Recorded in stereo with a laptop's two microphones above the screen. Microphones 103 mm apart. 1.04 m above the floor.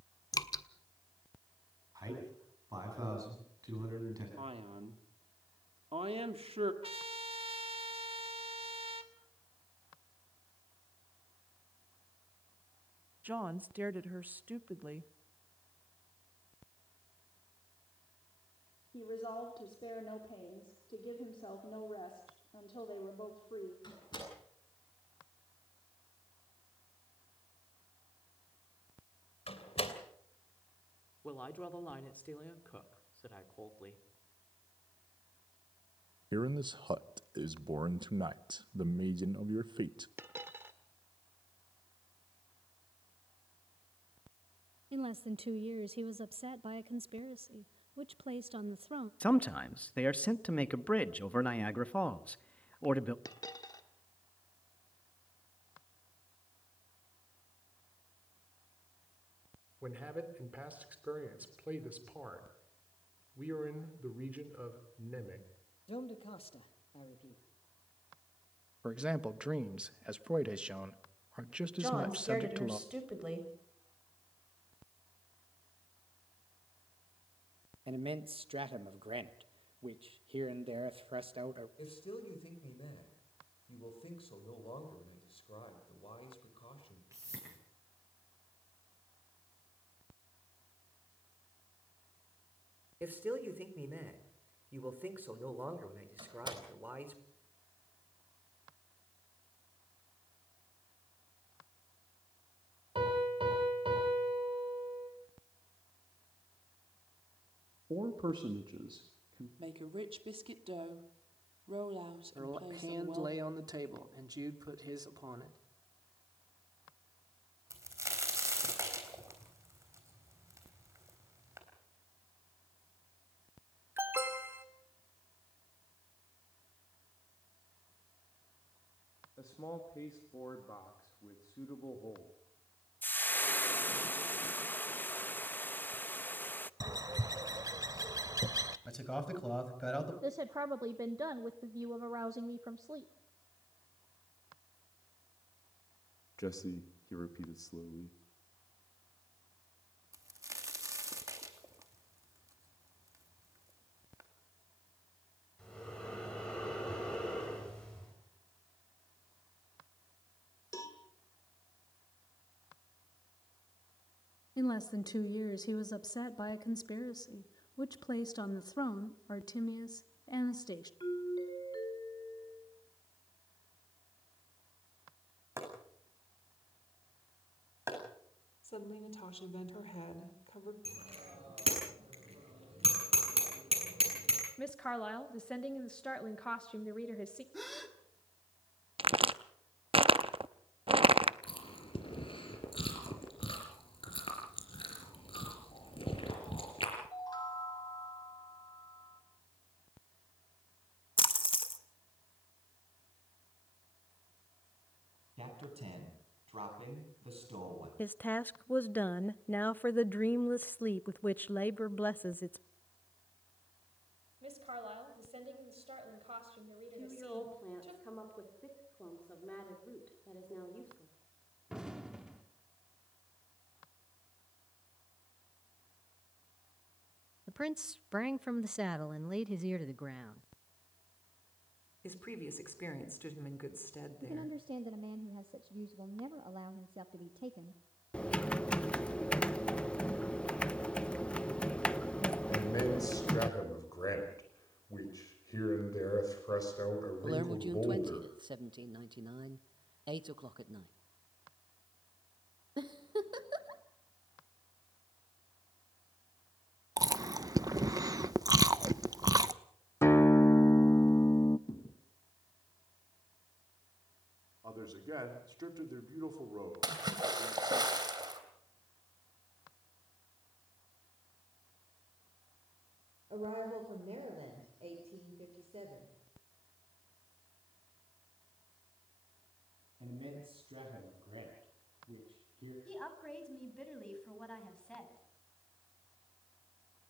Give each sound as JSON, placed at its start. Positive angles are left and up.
{"t": 0.3, "sound": "dripping", "side_deg": 40, "distance_m": 1.4}
{"t": 1.9, "sound": "a man speaking", "side_deg": -35, "distance_m": 8.0}
{"t": 4.4, "sound": "a man speaking", "side_deg": -75, "distance_m": 2.0}
{"t": 6.8, "sound": "a trumpet", "side_deg": -70, "distance_m": 1.9}
{"t": 13.2, "sound": "a woman speaking", "side_deg": -20, "distance_m": 0.6}
{"t": 18.9, "sound": "a woman speaking", "side_deg": 60, "distance_m": 3.5}
{"t": 23.8, "sound": "a door slam", "side_deg": 50, "distance_m": 9.5}
{"t": 29.5, "sound": "a door slam", "side_deg": 75, "distance_m": 3.0}
{"t": 31.2, "sound": "a woman speaking", "side_deg": 15, "distance_m": 2.5}
{"t": 36.3, "sound": "a man speaking", "side_deg": -50, "distance_m": 0.8}
{"t": 40.2, "sound": "a dropped coin", "side_deg": -25, "distance_m": 1.0}
{"t": 44.9, "sound": "a woman speaking", "side_deg": -70, "distance_m": 0.6}
{"t": 49.2, "sound": "a man speaking", "side_deg": 15, "distance_m": 1.1}
{"t": 53.2, "sound": "a dropped coin", "side_deg": 40, "distance_m": 1.2}
{"t": 59.8, "sound": "a man speaking", "side_deg": -15, "distance_m": 3.0}
{"t": 65.9, "sound": "a man speaking", "side_deg": 70, "distance_m": 2.0}
{"t": 68.8, "sound": "a man speaking", "side_deg": -10, "distance_m": 0.8}
{"t": 71.8, "sound": "a woman speaking", "side_deg": -10, "distance_m": 6.5}
{"t": 77.9, "sound": "a man speaking", "side_deg": -65, "distance_m": 1.2}
{"t": 81.8, "sound": "a man speaking", "side_deg": 65, "distance_m": 4.5}
{"t": 87.1, "sound": "a whoosh", "side_deg": -30, "distance_m": 9.5}
{"t": 93.0, "sound": "a man speaking", "side_deg": -15, "distance_m": 4.5}
{"t": 96.2, "sound": "a door slam", "side_deg": -50, "distance_m": 3.5}
{"t": 103.0, "sound": "a piano", "side_deg": -60, "distance_m": 5.5}
{"t": 107.9, "sound": "a man speaking", "side_deg": -50, "distance_m": 1.9}
{"t": 109.6, "sound": "a woman speaking", "side_deg": -60, "distance_m": 2.0}
{"t": 112.3, "sound": "a man speaking", "side_deg": -40, "distance_m": 2.0}
{"t": 117.7, "sound": "a crack", "side_deg": -30, "distance_m": 3.5}
{"t": 124.0, "sound": "an alarm", "side_deg": -20, "distance_m": 3.0}
{"t": 129.4, "sound": "a man speaking", "side_deg": 35, "distance_m": 1.7}
{"t": 133.0, "sound": "frying", "side_deg": 20, "distance_m": 0.7}
{"t": 136.8, "sound": "a bird", "side_deg": -35, "distance_m": 0.9}
{"t": 138.9, "sound": "a man speaking", "side_deg": 5, "distance_m": 6.0}
{"t": 140.2, "sound": "a woman speaking", "side_deg": -35, "distance_m": 0.8}
{"t": 146.4, "sound": "a man speaking", "side_deg": 35, "distance_m": 1.2}
{"t": 150.1, "sound": "a crack", "side_deg": -30, "distance_m": 2.5}
{"t": 155.6, "sound": "breathing", "side_deg": 10, "distance_m": 7.0}
{"t": 160.7, "sound": "a cowbell", "side_deg": 30, "distance_m": 1.8}
{"t": 164.6, "sound": "a woman speaking", "side_deg": 40, "distance_m": 1.5}
{"t": 171.0, "sound": "a doorbell", "side_deg": 45, "distance_m": 3.5}
{"t": 175.6, "sound": "chopping", "side_deg": -25, "distance_m": 8.5}
{"t": 178.6, "sound": "a woman speaking", "side_deg": 80, "distance_m": 3.5}
{"t": 180.8, "sound": "a bicycle bell", "side_deg": -90, "distance_m": 8.0}
{"t": 184.6, "sound": "a woman speaking", "side_deg": 10, "distance_m": 1.1}
{"t": 187.5, "sound": "a gasp", "side_deg": 0, "distance_m": 1.5}
{"t": 189.0, "sound": "a crack", "side_deg": -65, "distance_m": 0.6}
{"t": 191.4, "sound": "chewing", "side_deg": 60, "distance_m": 4.0}
{"t": 197.1, "sound": "a chime", "side_deg": 45, "distance_m": 3.0}
{"t": 201.2, "sound": "a splash", "side_deg": 60, "distance_m": 1.2}
{"t": 205.4, "sound": "a man speaking", "side_deg": -80, "distance_m": 8.5}
{"t": 208.0, "sound": "a woman speaking", "side_deg": 20, "distance_m": 0.5}
{"t": 214.4, "sound": "a woman speaking", "side_deg": -85, "distance_m": 5.0}
{"t": 216.9, "sound": "a woman speaking", "side_deg": 15, "distance_m": 2.0}
{"t": 221.7, "sound": "an explosion", "side_deg": -5, "distance_m": 1.9}
{"t": 227.5, "sound": "a woman speaking", "side_deg": -5, "distance_m": 0.6}
{"t": 232.0, "sound": "a woman speaking", "side_deg": 20, "distance_m": 3.5}
{"t": 234.2, "sound": "a woman speaking", "side_deg": -55, "distance_m": 1.3}
{"t": 238.1, "sound": "typing on a keyboard", "side_deg": 10, "distance_m": 0.9}
{"t": 242.5, "sound": "a man speaking", "side_deg": 35, "distance_m": 5.0}
{"t": 247.2, "sound": "a man speaking", "side_deg": -50, "distance_m": 0.7}
{"t": 252.8, "sound": "a giggle", "side_deg": -50, "distance_m": 1.4}
{"t": 257.0, "sound": "chewing", "side_deg": -35, "distance_m": 0.9}
{"t": 260.0, "sound": "a guitar", "side_deg": 25, "distance_m": 0.6}
{"t": 261.7, "sound": "a thud", "side_deg": 50, "distance_m": 2.5}
{"t": 264.6, "sound": "a man speaking", "side_deg": -45, "distance_m": 3.0}
{"t": 266.8, "sound": "a splash", "side_deg": -45, "distance_m": 2.5}
{"t": 273.3, "sound": "a woman speaking", "side_deg": -85, "distance_m": 4.0}
{"t": 280.0, "sound": "a man speaking", "side_deg": -60, "distance_m": 7.0}
{"t": 282.9, "sound": "a woman speaking", "side_deg": 10, "distance_m": 6.5}